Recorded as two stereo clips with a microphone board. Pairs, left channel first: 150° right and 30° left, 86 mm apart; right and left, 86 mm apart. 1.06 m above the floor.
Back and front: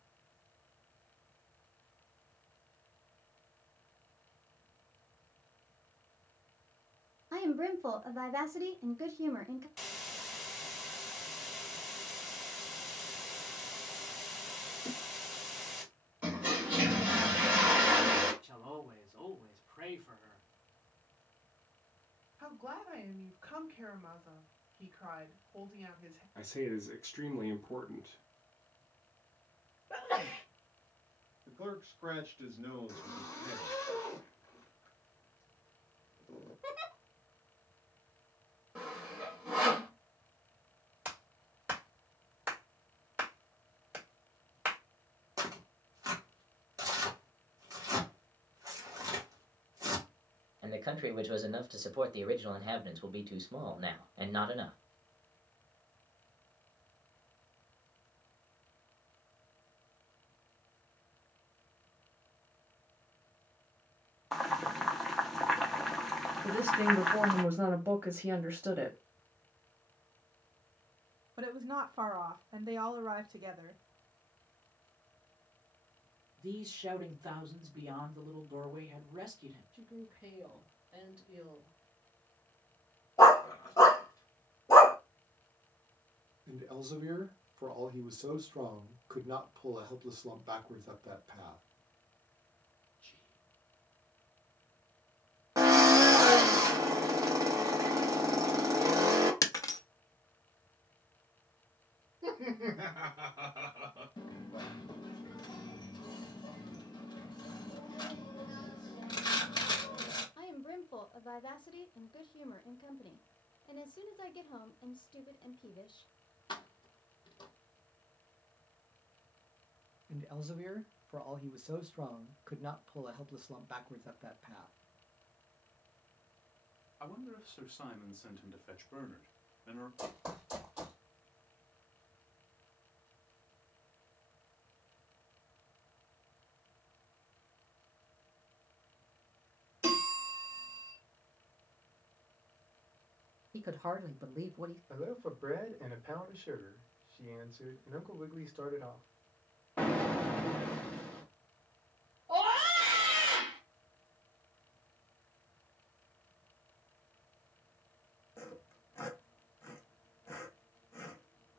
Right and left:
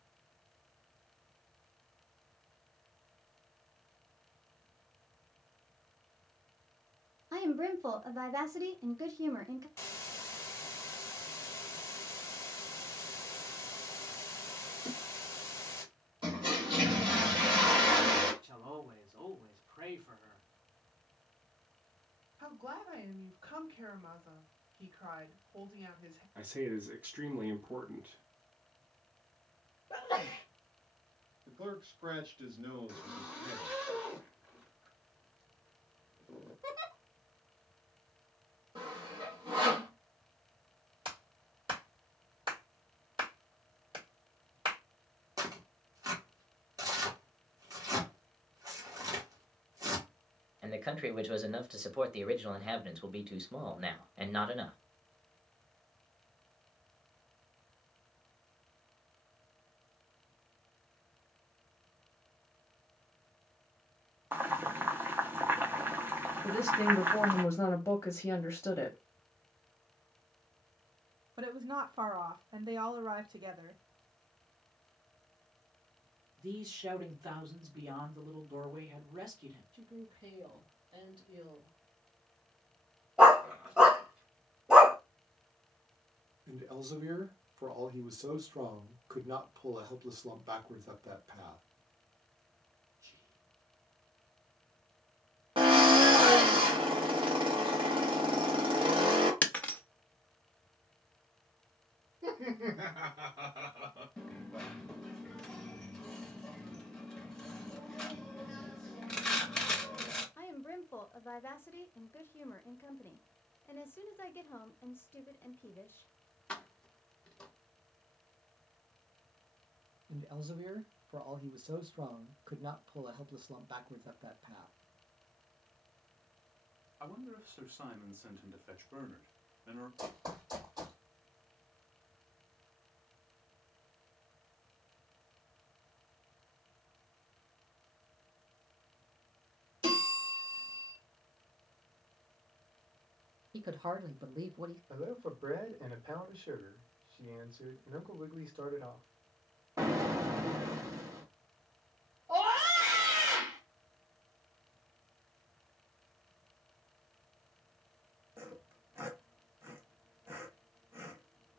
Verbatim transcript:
I am brimful of vivacity and good humor in... Shall always, always pray for her. How glad I am you've come, Karamazov, he cried, holding out his hand. I say it is extremely important. The clerk scratched his nose with his head. And the country which was enough to support the original inhabitants will be too small now, and not enough. For this thing before him was not a book as he understood it. But it was not far off, and they all arrived together. These shouting thousands beyond the little doorway had rescued him. She grew pale and ill. And Elzevir, for all he was so strong, could not pull a helpless lump backwards up that path. I am brimful of vivacity and good humor in company, and as soon as I get home am stupid and peevish. And Elzevir, for all he was so strong, could not pull a helpless lump backwards up that path. I wonder if Sir Simon sent him to fetch Bernard, and or... He could hardly believe what he... A loaf of bread and a pound of sugar, she answered, and Uncle Wiggily started off.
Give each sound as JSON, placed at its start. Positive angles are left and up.
{"t": 7.3, "sound": "a woman speaking", "azimuth_deg": 65, "distance_m": 0.7}
{"t": 9.8, "sound": "a hiss", "azimuth_deg": -60, "distance_m": 0.9}
{"t": 14.8, "sound": "a snare drum", "azimuth_deg": 110, "distance_m": 1.6}
{"t": 16.2, "sound": "a toilet flushing", "azimuth_deg": 100, "distance_m": 1.4}
{"t": 18.4, "sound": "a man speaking", "azimuth_deg": 110, "distance_m": 1.6}
{"t": 22.4, "sound": "a woman speaking", "azimuth_deg": 100, "distance_m": 1.6}
{"t": 26.4, "sound": "a man speaking", "azimuth_deg": 160, "distance_m": 1.3}
{"t": 29.9, "sound": "a sneeze", "azimuth_deg": -85, "distance_m": 0.5}
{"t": 31.5, "sound": "a man speaking", "azimuth_deg": 85, "distance_m": 1.1}
{"t": 32.9, "sound": "a zipper", "azimuth_deg": 160, "distance_m": 1.1}
{"t": 36.6, "sound": "a giggle", "azimuth_deg": 95, "distance_m": 0.9}
{"t": 38.8, "sound": "sawing", "azimuth_deg": 105, "distance_m": 1.4}
{"t": 41.0, "sound": "a clap", "azimuth_deg": 100, "distance_m": 1.4}
{"t": 45.4, "sound": "tearing paper", "azimuth_deg": 60, "distance_m": 1.1}
{"t": 50.6, "sound": "a man speaking", "azimuth_deg": 10, "distance_m": 0.7}
{"t": 64.3, "sound": "boiling", "azimuth_deg": 125, "distance_m": 0.5}
{"t": 66.4, "sound": "a woman speaking", "azimuth_deg": -35, "distance_m": 0.6}
{"t": 71.4, "sound": "a woman speaking", "azimuth_deg": 60, "distance_m": 0.5}
{"t": 76.4, "sound": "a man speaking", "azimuth_deg": 60, "distance_m": 1.0}
{"t": 79.7, "sound": "a woman speaking", "azimuth_deg": 105, "distance_m": 1.6}
{"t": 83.2, "sound": "a dog barking", "azimuth_deg": 170, "distance_m": 1.1}
{"t": 86.5, "sound": "a man speaking", "azimuth_deg": 55, "distance_m": 1.0}
{"t": 93.0, "sound": "whispering", "azimuth_deg": 140, "distance_m": 0.9}
{"t": 95.6, "sound": "a drill", "azimuth_deg": 80, "distance_m": 0.9}
{"t": 99.4, "sound": "breaking glass", "azimuth_deg": -155, "distance_m": 0.5}
{"t": 102.2, "sound": "laughter", "azimuth_deg": 65, "distance_m": 1.1}
{"t": 104.2, "sound": "a dropped coin", "azimuth_deg": -170, "distance_m": 0.7}
{"t": 110.4, "sound": "a woman speaking", "azimuth_deg": -150, "distance_m": 0.5}
{"t": 116.5, "sound": "keys jangling", "azimuth_deg": -170, "distance_m": 0.5}
{"t": 120.1, "sound": "a man speaking", "azimuth_deg": 110, "distance_m": 0.5}
{"t": 127.0, "sound": "a man speaking", "azimuth_deg": 145, "distance_m": 0.9}
{"t": 130.0, "sound": "running footsteps", "azimuth_deg": 100, "distance_m": 1.7}
{"t": 139.8, "sound": "a bell", "azimuth_deg": 90, "distance_m": 1.3}
{"t": 143.5, "sound": "a woman speaking", "azimuth_deg": 75, "distance_m": 0.6}
{"t": 144.9, "sound": "a man speaking", "azimuth_deg": 105, "distance_m": 1.4}
{"t": 149.8, "sound": "an explosion", "azimuth_deg": 140, "distance_m": 0.8}
{"t": 152.3, "sound": "a scream", "azimuth_deg": 40, "distance_m": 1.3}
{"t": 158.4, "sound": "sawing", "azimuth_deg": 150, "distance_m": 0.7}